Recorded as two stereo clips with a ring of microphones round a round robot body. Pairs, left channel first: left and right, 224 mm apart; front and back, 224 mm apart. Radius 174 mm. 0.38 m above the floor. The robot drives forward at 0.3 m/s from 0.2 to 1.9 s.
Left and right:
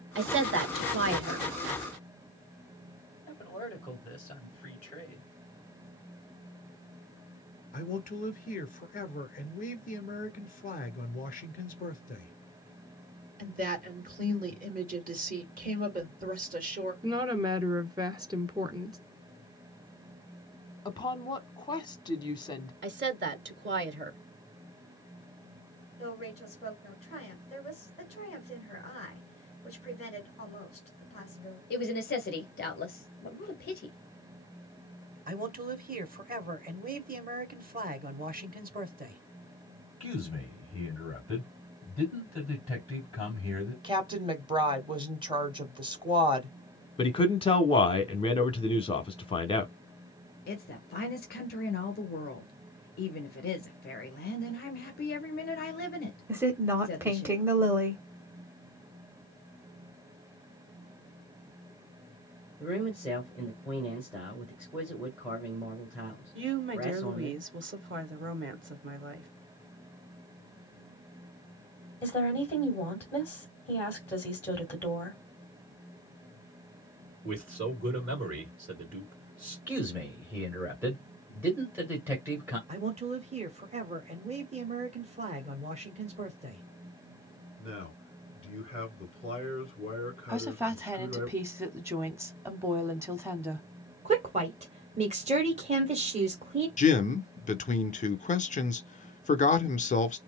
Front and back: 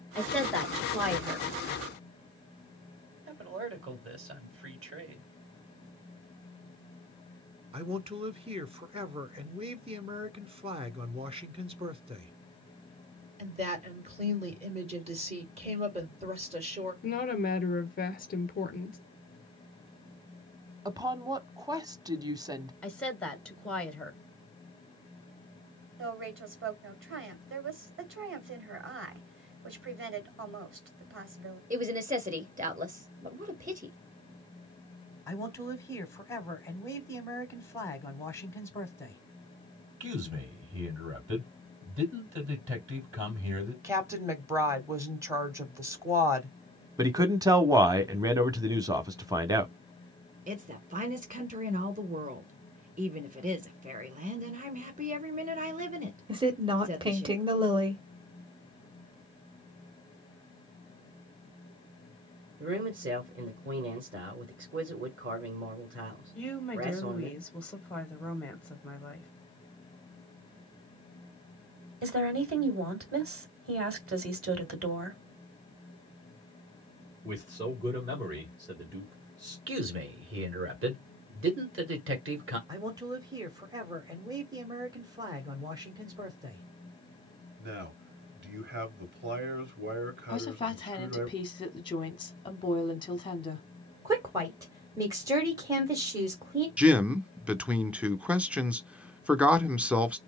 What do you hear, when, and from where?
0.1 s a woman speaking: 85° right, 1.5 m; by 1.4 s 100° right, 1.5 m
3.3 s a man speaking: 170° left, 2.5 m
7.7 s a man speaking: 125° left, 1.2 m
13.4 s a woman speaking: 130° right, 1.8 m
17.0 s a woman speaking: 25° right, 1.3 m
20.9 s a woman speaking: 130° left, 0.8 m
22.8 s a woman speaking: 85° right, 1.2 m
26.0 s a woman speaking: 155° left, 2 m
31.7 s a woman speaking: 130° left, 2 m
35.3 s a man speaking: 70° right, 1.2 m
40.0 s a man speaking: straight behind, 2.5 m
43.8 s a woman speaking: 120° right, 1.3 m
47.0 s a man speaking: 120° left, 0.8 m
50.5 s a woman speaking: 130° left, 1.5 m
56.3 s a woman speaking: 155° right, 0.8 m
62.6 s a man speaking: 175° right, 1.4 m
66.3 s a woman speaking: 85° right, 1.2 m
72.0 s a woman speaking: 170° left, 2.5 m
77.2 s a man speaking: 110° right, 2.0 m
79.7 s a man speaking: 170° right, 1.3 m
82.7 s a man speaking: 120° right, 1.0 m
87.6 s a man speaking: 155° left, 2 m
90.3 s a woman speaking: 30° right, 0.8 m
94.0 s a woman speaking: 115° right, 1.2 m
96.8 s a man speaking: 100° left, 0.8 m